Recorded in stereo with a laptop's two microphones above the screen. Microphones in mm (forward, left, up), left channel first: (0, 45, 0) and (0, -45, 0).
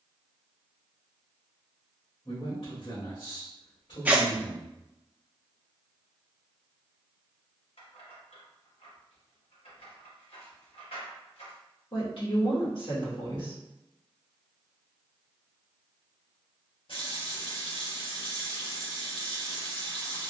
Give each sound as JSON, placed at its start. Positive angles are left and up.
{"t": 2.2, "sound": "a man speaking", "side_deg": 80, "distance_m": 1.8}
{"t": 4.0, "sound": "tearing paper", "side_deg": -15, "distance_m": 0.8}
{"t": 7.8, "sound": "keys jangling", "side_deg": 80, "distance_m": 1.2}
{"t": 11.9, "sound": "a woman speaking", "side_deg": 60, "distance_m": 1.5}
{"t": 16.9, "sound": "a running tap", "side_deg": 65, "distance_m": 1.6}